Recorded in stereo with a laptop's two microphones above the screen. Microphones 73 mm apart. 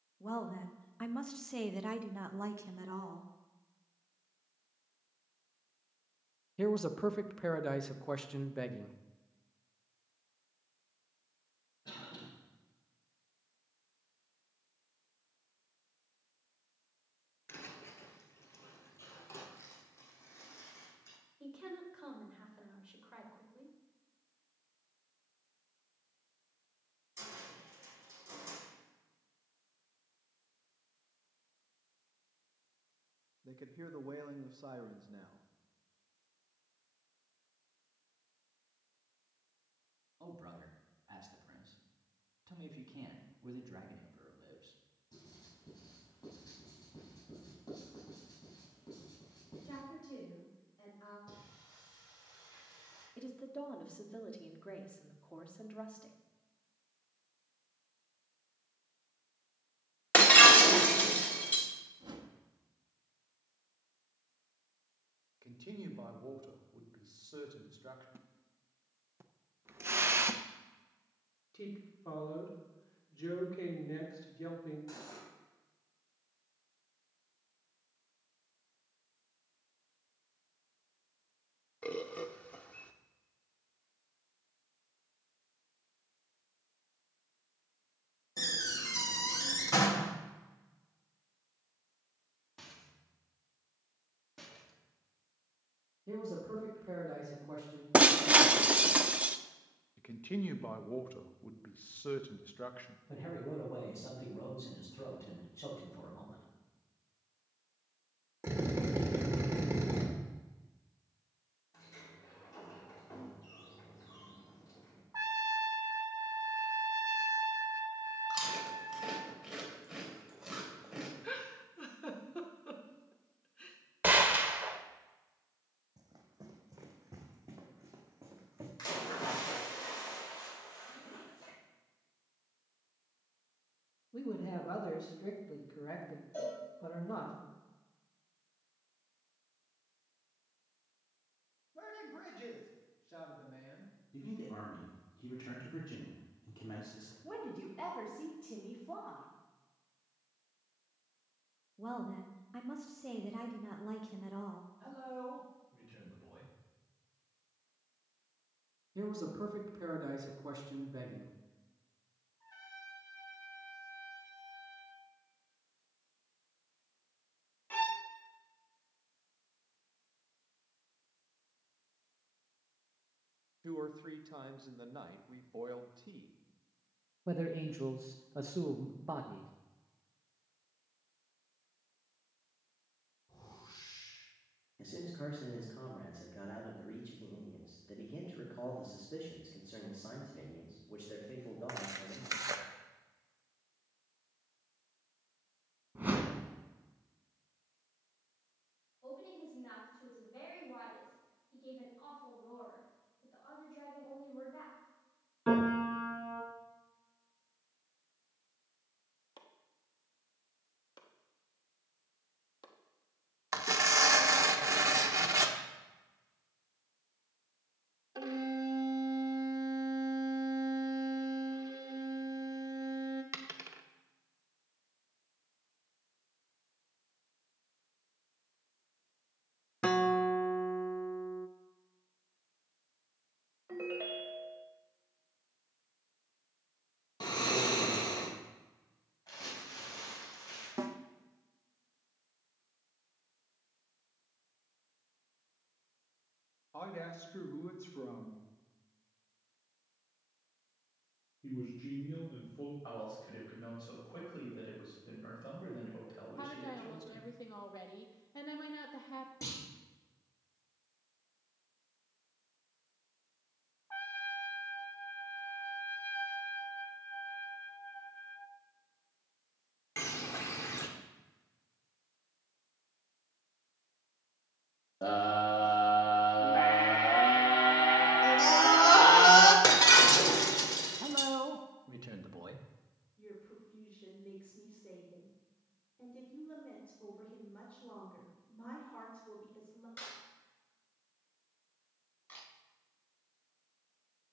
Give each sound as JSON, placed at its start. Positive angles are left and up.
{"t": 0.2, "sound": "a woman speaking", "side_deg": 35, "distance_m": 1.5}
{"t": 6.6, "sound": "a man speaking", "side_deg": 5, "distance_m": 0.9}
{"t": 11.8, "sound": "a cough", "side_deg": 75, "distance_m": 6.0}
{"t": 17.5, "sound": "footsteps", "side_deg": 35, "distance_m": 1.2}
{"t": 21.4, "sound": "a woman speaking", "side_deg": -15, "distance_m": 3.5}
{"t": 27.2, "sound": "a cupboard door", "side_deg": -35, "distance_m": 5.5}
{"t": 33.4, "sound": "a man speaking", "side_deg": -70, "distance_m": 0.8}
{"t": 40.2, "sound": "a man speaking", "side_deg": -65, "distance_m": 2.5}
{"t": 45.1, "sound": "writing", "side_deg": 70, "distance_m": 5.0}
{"t": 49.6, "sound": "a woman speaking", "side_deg": 75, "distance_m": 6.5}
{"t": 51.3, "sound": "singing", "side_deg": 75, "distance_m": 6.5}
{"t": 53.2, "sound": "a woman speaking", "side_deg": 15, "distance_m": 2.0}
{"t": 60.1, "sound": "breaking glass", "side_deg": 25, "distance_m": 1.3}
{"t": 62.0, "sound": "a whoosh", "side_deg": -80, "distance_m": 0.8}
{"t": 65.4, "sound": "a man speaking", "side_deg": -65, "distance_m": 1.9}
{"t": 68.2, "sound": "a splash", "side_deg": -35, "distance_m": 0.5}
{"t": 71.5, "sound": "a woman speaking", "side_deg": 60, "distance_m": 2.0}
{"t": 74.9, "sound": "cutlery clinking", "side_deg": 60, "distance_m": 3.0}
{"t": 81.8, "sound": "a bird", "side_deg": 20, "distance_m": 0.6}
{"t": 88.4, "sound": "a door slam", "side_deg": 50, "distance_m": 0.9}
{"t": 92.6, "sound": "a rattle", "side_deg": 5, "distance_m": 2.0}
{"t": 96.1, "sound": "a man speaking", "side_deg": -50, "distance_m": 2.5}
{"t": 97.9, "sound": "breaking glass", "side_deg": -20, "distance_m": 0.6}
{"t": 100.0, "sound": "a man speaking", "side_deg": 25, "distance_m": 1.1}
{"t": 103.1, "sound": "a man speaking", "side_deg": 45, "distance_m": 5.5}
{"t": 108.4, "sound": "a drill", "side_deg": -35, "distance_m": 2.0}
{"t": 111.7, "sound": "a sliding door", "side_deg": 55, "distance_m": 2.5}
{"t": 115.1, "sound": "a trumpet", "side_deg": -50, "distance_m": 0.7}
{"t": 118.3, "sound": "chewing", "side_deg": -10, "distance_m": 3.5}
{"t": 121.2, "sound": "a giggle", "side_deg": 15, "distance_m": 1.1}
{"t": 124.0, "sound": "a gunshot", "side_deg": -25, "distance_m": 1.3}
{"t": 126.0, "sound": "running footsteps", "side_deg": -60, "distance_m": 2.5}
{"t": 128.8, "sound": "a splash", "side_deg": 75, "distance_m": 5.5}
{"t": 134.1, "sound": "a man speaking", "side_deg": 65, "distance_m": 1.8}
{"t": 136.3, "sound": "a cowbell", "side_deg": 35, "distance_m": 4.5}
{"t": 141.8, "sound": "a man speaking", "side_deg": 45, "distance_m": 2.0}
{"t": 144.1, "sound": "a man speaking", "side_deg": 85, "distance_m": 2.0}
{"t": 147.2, "sound": "a woman speaking", "side_deg": 15, "distance_m": 1.6}
{"t": 151.8, "sound": "a woman speaking", "side_deg": 0, "distance_m": 1.1}
{"t": 154.8, "sound": "a man speaking", "side_deg": -20, "distance_m": 4.5}
{"t": 158.9, "sound": "a man speaking", "side_deg": -65, "distance_m": 2.5}
{"t": 162.4, "sound": "a trumpet", "side_deg": 60, "distance_m": 2.5}
{"t": 167.7, "sound": "a violin", "side_deg": 25, "distance_m": 1.1}
{"t": 173.6, "sound": "a man speaking", "side_deg": -80, "distance_m": 0.9}
{"t": 177.3, "sound": "a man speaking", "side_deg": -40, "distance_m": 0.6}
{"t": 183.3, "sound": "a whoosh", "side_deg": 70, "distance_m": 2.0}
{"t": 184.8, "sound": "a man speaking", "side_deg": 50, "distance_m": 1.6}
{"t": 191.7, "sound": "tearing paper", "side_deg": -50, "distance_m": 0.7}
{"t": 195.9, "sound": "a whoosh", "side_deg": -25, "distance_m": 1.9}
{"t": 199.0, "sound": "a woman speaking", "side_deg": 75, "distance_m": 5.5}
{"t": 205.5, "sound": "a piano", "side_deg": 10, "distance_m": 5.5}
{"t": 209.4, "sound": "chopping", "side_deg": 85, "distance_m": 1.1}
{"t": 213.5, "sound": "tearing paper", "side_deg": -45, "distance_m": 1.0}
{"t": 218.2, "sound": "a violin", "side_deg": -75, "distance_m": 1.4}
{"t": 223.3, "sound": "a dropped coin", "side_deg": -40, "distance_m": 0.8}
{"t": 229.8, "sound": "a guitar", "side_deg": 15, "distance_m": 0.6}
{"t": 233.7, "sound": "a ringtone", "side_deg": -35, "distance_m": 2.0}
{"t": 237.2, "sound": "snoring", "side_deg": 70, "distance_m": 1.4}
{"t": 239.3, "sound": "crumpling", "side_deg": 65, "distance_m": 4.5}
{"t": 240.8, "sound": "a snare drum", "side_deg": -45, "distance_m": 0.9}
{"t": 246.7, "sound": "a woman speaking", "side_deg": 35, "distance_m": 2.0}
{"t": 251.4, "sound": "a man speaking", "side_deg": 80, "distance_m": 2.5}
{"t": 252.8, "sound": "a man speaking", "side_deg": 85, "distance_m": 6.0}
{"t": 256.4, "sound": "a woman speaking", "side_deg": 60, "distance_m": 1.8}
{"t": 259.4, "sound": "a clunk", "side_deg": 50, "distance_m": 2.5}
{"t": 263.9, "sound": "a trumpet", "side_deg": 30, "distance_m": 0.6}
{"t": 270.0, "sound": "a bird", "side_deg": 45, "distance_m": 1.0}
{"t": 275.0, "sound": "a scream", "side_deg": 65, "distance_m": 2.0}
{"t": 279.6, "sound": "breaking glass", "side_deg": 60, "distance_m": 1.1}
{"t": 281.0, "sound": "a man speaking", "side_deg": -65, "distance_m": 1.2}
{"t": 283.2, "sound": "a woman speaking", "side_deg": 20, "distance_m": 3.0}
{"t": 290.0, "sound": "a snare drum", "side_deg": 30, "distance_m": 4.0}
{"t": 292.3, "sound": "a camera shutter", "side_deg": 25, "distance_m": 4.5}